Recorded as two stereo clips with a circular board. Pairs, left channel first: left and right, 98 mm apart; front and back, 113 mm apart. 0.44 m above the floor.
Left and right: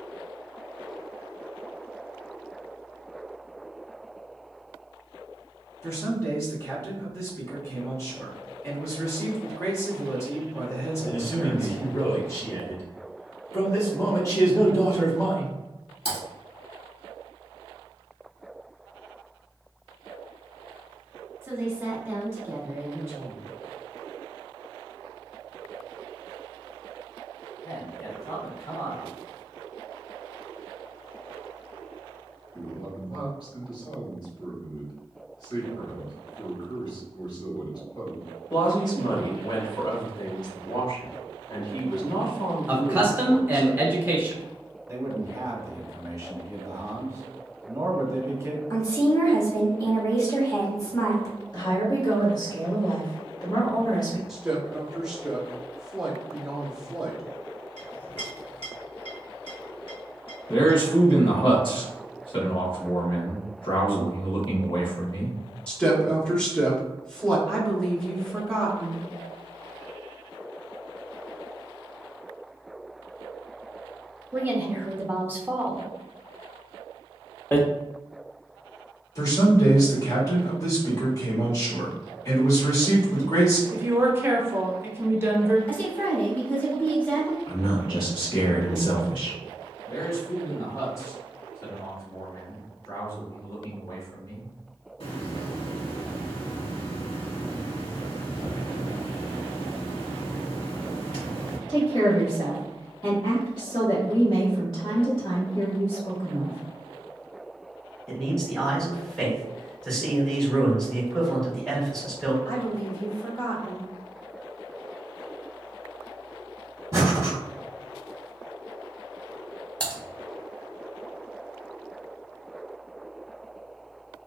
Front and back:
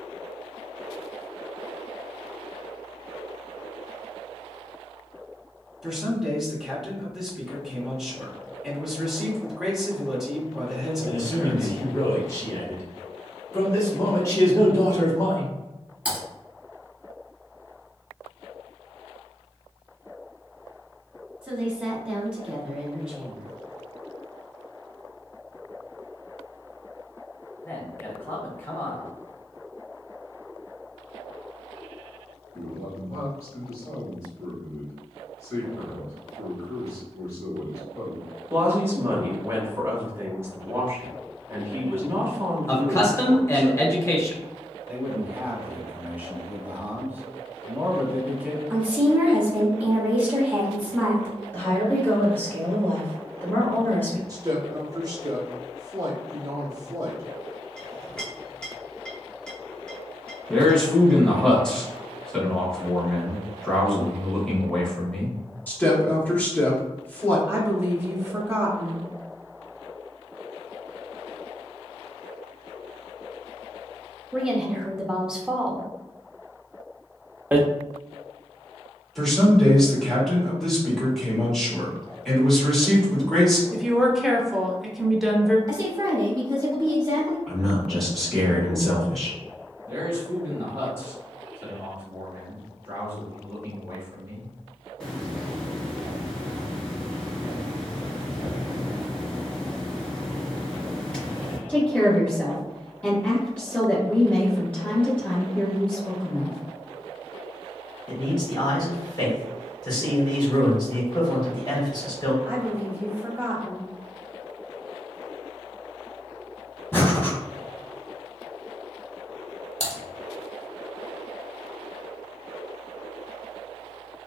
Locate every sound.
5.8 s a man speaking: 95° left, 1.2 m
11.0 s a man speaking: 50° left, 1.3 m
16.1 s typing on a keyboard: 100° left, 1.5 m
21.4 s a woman speaking: 110° right, 1.1 m
27.6 s a man speaking: 60° left, 0.9 m
32.5 s a man speaking: 60° left, 1.7 m
38.5 s a woman speaking: 115° left, 1.5 m
42.7 s a man speaking: 35° right, 0.9 m
44.9 s a man speaking: 115° right, 0.9 m
48.7 s a woman speaking: 115° left, 0.9 m
51.5 s a woman speaking: 65° left, 1.8 m
54.3 s a woman speaking: 170° right, 1.0 m
57.8 s a clink: 80° left, 1.5 m
60.5 s a man speaking: 85° left, 1.5 m
65.7 s a woman speaking: 35° left, 1.0 m
67.5 s a woman speaking: 155° left, 0.7 m
74.3 s a woman speaking: 105° right, 0.7 m
77.5 s hammering: 120° left, 0.6 m
79.2 s a man speaking: 85° left, 1.7 m
83.7 s a woman speaking: 95° right, 0.7 m
85.7 s a woman speaking: 150° left, 1.4 m
87.5 s a man speaking: 85° left, 1.4 m
89.9 s a man speaking: 120° left, 1.7 m
95.0 s a hiss: 80° left, 1.6 m
101.7 s a woman speaking: 70° left, 1.6 m
108.1 s a man speaking: 15° left, 1.7 m
112.5 s a woman speaking: 115° left, 1.4 m
116.9 s breathing: 55° right, 1.0 m
119.8 s typing on a keyboard: 10° left, 1.1 m